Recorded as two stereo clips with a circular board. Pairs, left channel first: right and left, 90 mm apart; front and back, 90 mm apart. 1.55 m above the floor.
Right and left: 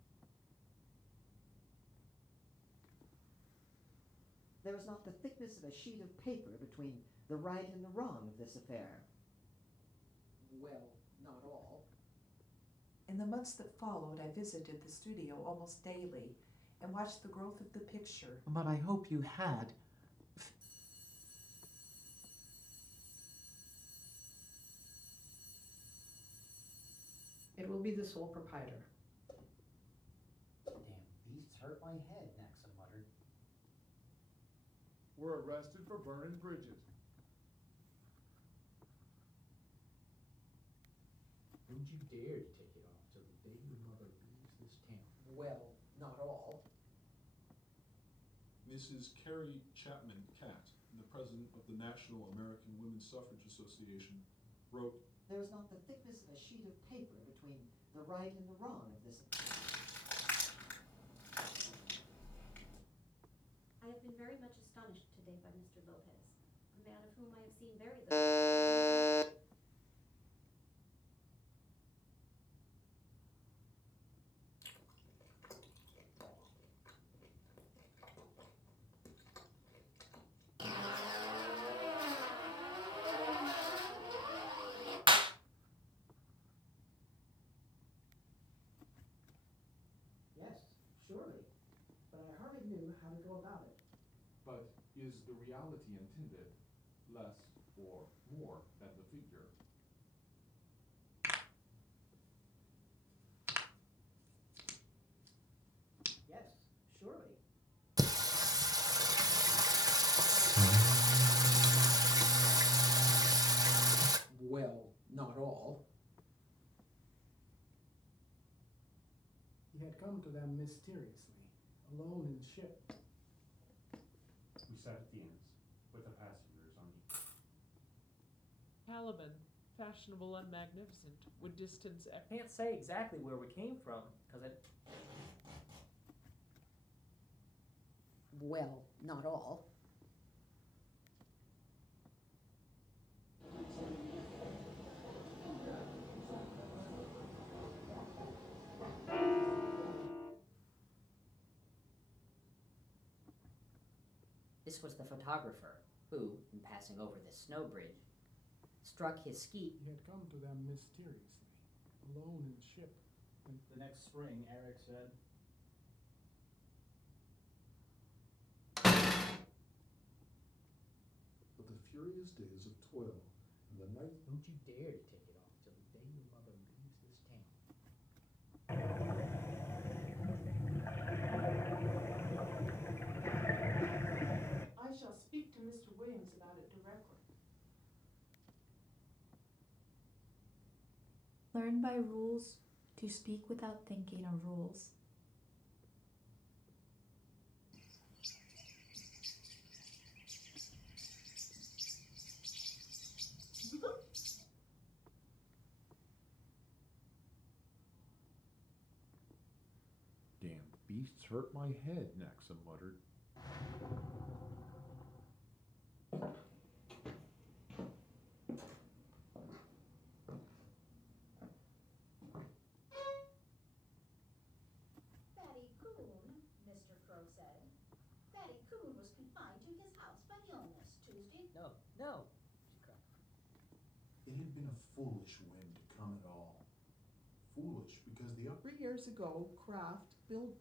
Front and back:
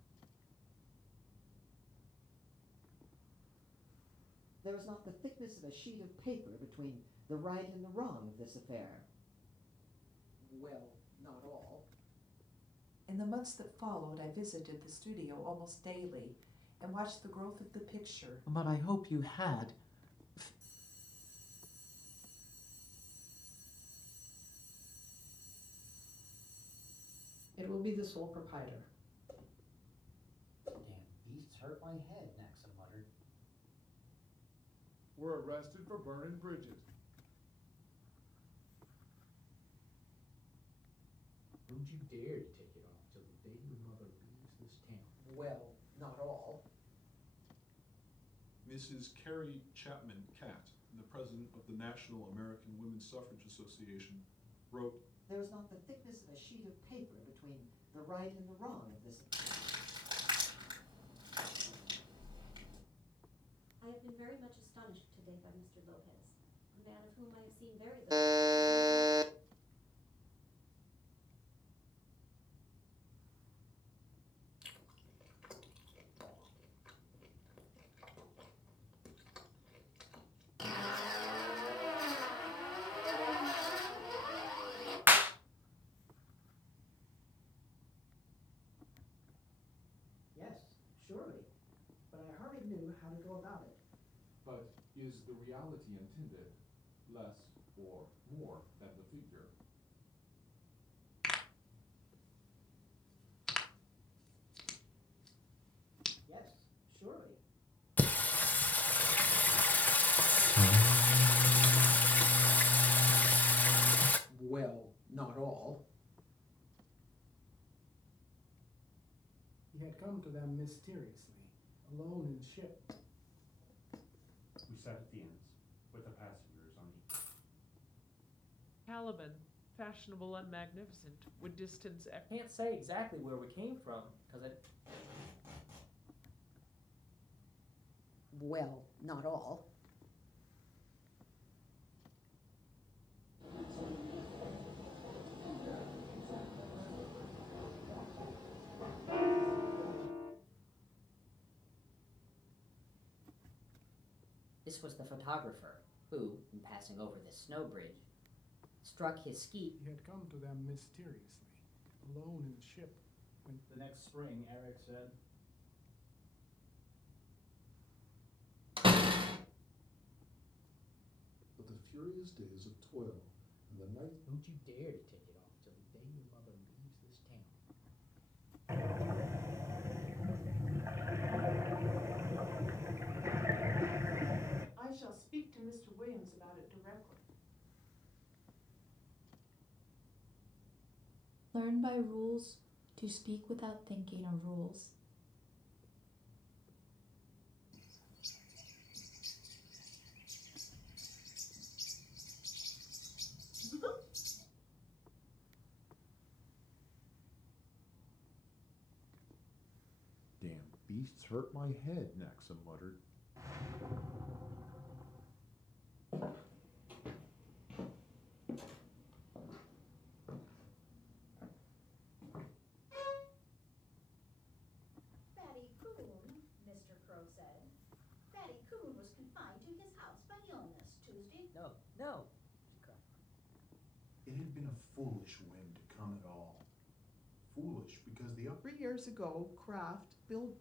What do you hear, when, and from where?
4.6 s a man speaking: 155° right, 1.0 m
10.4 s a woman speaking: 130° left, 4 m
13.1 s a woman speaking: 140° right, 1.8 m
18.5 s a woman speaking: 40° left, 0.7 m
20.6 s a bell: 120° left, 2 m
27.6 s a man speaking: 160° left, 2.5 m
29.3 s a whoosh: 115° right, 3 m
30.8 s a man speaking: 150° right, 4.5 m
35.2 s a man speaking: 135° left, 1.1 m
41.7 s a man speaking: 110° left, 5 m
45.2 s a woman speaking: 120° left, 5 m
48.6 s a man speaking: 80° right, 2.5 m
55.3 s a man speaking: 125° left, 5 m
59.3 s crumpling: 160° right, 4 m
63.8 s a woman speaking: 165° right, 2.5 m
68.1 s a buzzer: 145° right, 0.6 m
74.6 s chewing: 105° right, 1.5 m
80.6 s a zipper: 90° left, 4.5 m
85.1 s a clap: 110° left, 0.9 m
90.3 s a man speaking: 85° left, 3.5 m
94.4 s a man speaking: 150° right, 1.9 m
101.2 s a pop: 75° left, 1.1 m
106.3 s a man speaking: 155° left, 2.5 m
108.0 s singing: 65° left, 0.6 m
114.3 s a woman speaking: 100° left, 1.8 m
119.7 s a man speaking: 135° right, 2.5 m
122.9 s a squeak: 15° right, 0.6 m
124.7 s a man speaking: 60° left, 2 m
127.1 s a dropped coin: 45° right, 1.7 m
128.9 s a woman speaking: 80° right, 0.6 m
132.3 s a man speaking: 145° right, 1.4 m
134.6 s tape being pulled: 115° left, 3.5 m
138.3 s a woman speaking: 50° right, 0.8 m
143.4 s footsteps: 170° right, 3 m; by 150.1 s 125° left, 4.5 m
149.1 s a piano: 175° right, 3.5 m
154.7 s a man speaking: 140° left, 1.4 m
159.8 s a man speaking: 90° left, 1.1 m
163.7 s a man speaking: 110° left, 5 m
168.8 s a door slam: straight behind, 1.1 m
171.6 s a man speaking: 150° right, 2.5 m
174.3 s a man speaking: 50° right, 1.1 m
178.7 s breathing: 140° right, 0.7 m
184.8 s a woman speaking: 100° left, 4.5 m
191.5 s a woman speaking: 155° left, 1.0 m
197.7 s a bird: 15° right, 1.6 m
203.6 s a giggle: 80° right, 2.0 m
210.4 s a man speaking: 30° left, 0.5 m
213.4 s a whoosh: 130° right, 0.7 m
216.1 s footsteps: 140° right, 1.8 m; by 222.5 s 70° left, 4 m
222.9 s a violin: 55° right, 1.3 m
225.4 s a woman speaking: 115° left, 5.5 m
231.5 s a man speaking: 50° right, 0.8 m
234.3 s a man speaking: 105° right, 2.0 m
238.6 s a woman speaking: 100° left, 1.2 m